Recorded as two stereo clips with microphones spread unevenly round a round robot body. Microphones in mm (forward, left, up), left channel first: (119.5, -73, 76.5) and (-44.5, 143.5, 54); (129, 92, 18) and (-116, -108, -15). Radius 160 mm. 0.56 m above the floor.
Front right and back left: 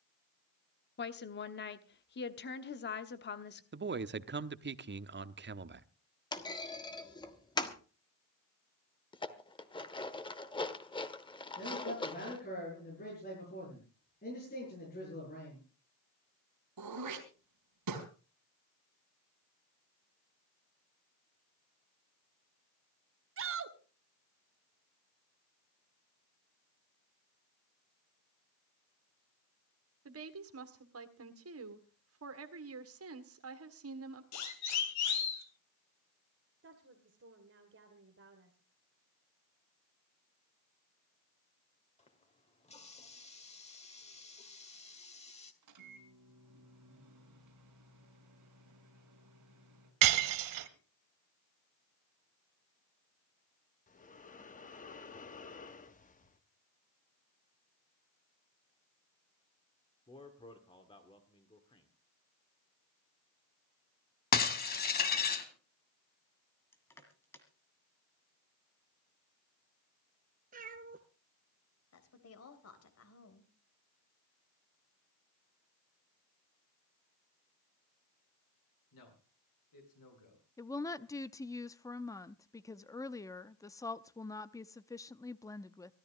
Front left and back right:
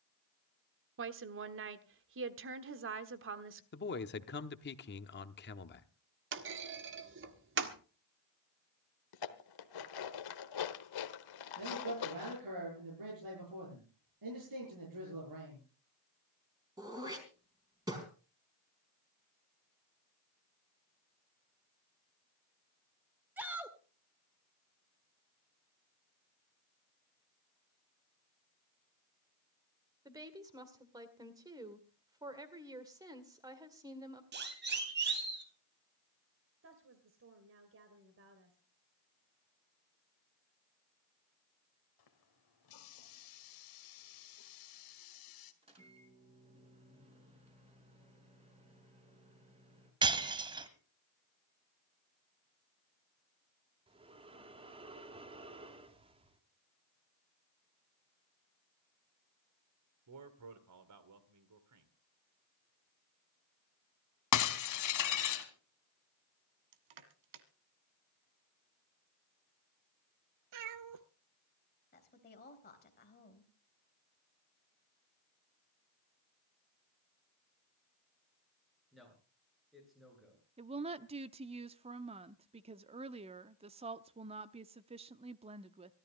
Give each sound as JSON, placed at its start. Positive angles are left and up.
{"t": 1.0, "sound": "a woman speaking", "azimuth_deg": -100, "distance_m": 1.2}
{"t": 3.7, "sound": "a man speaking", "azimuth_deg": 95, "distance_m": 0.9}
{"t": 6.3, "sound": "a clunk", "azimuth_deg": -125, "distance_m": 1.5}
{"t": 9.1, "sound": "dishes clattering", "azimuth_deg": 20, "distance_m": 1.3}
{"t": 11.6, "sound": "a man speaking", "azimuth_deg": -115, "distance_m": 9.0}
{"t": 16.8, "sound": "throat clearing", "azimuth_deg": 140, "distance_m": 4.0}
{"t": 23.4, "sound": "a shout", "azimuth_deg": 140, "distance_m": 1.6}
{"t": 30.1, "sound": "a woman speaking", "azimuth_deg": 145, "distance_m": 2.0}
{"t": 34.3, "sound": "a siren", "azimuth_deg": -85, "distance_m": 3.5}
{"t": 36.6, "sound": "a woman speaking", "azimuth_deg": 170, "distance_m": 2.0}
{"t": 42.0, "sound": "a running tap", "azimuth_deg": 15, "distance_m": 2.0}
{"t": 45.6, "sound": "a microwave", "azimuth_deg": 145, "distance_m": 4.5}
{"t": 50.0, "sound": "breaking glass", "azimuth_deg": 140, "distance_m": 0.9}
{"t": 53.9, "sound": "breathing", "azimuth_deg": -95, "distance_m": 1.4}
{"t": 60.1, "sound": "a man speaking", "azimuth_deg": -125, "distance_m": 1.8}
{"t": 64.3, "sound": "breaking glass", "azimuth_deg": 5, "distance_m": 2.0}
{"t": 66.7, "sound": "crushing", "azimuth_deg": -135, "distance_m": 2.0}
{"t": 70.5, "sound": "a cat meowing", "azimuth_deg": -165, "distance_m": 0.9}
{"t": 71.9, "sound": "a woman speaking", "azimuth_deg": -20, "distance_m": 3.5}
{"t": 78.9, "sound": "a man speaking", "azimuth_deg": -50, "distance_m": 8.5}
{"t": 80.6, "sound": "a woman speaking", "azimuth_deg": -125, "distance_m": 0.6}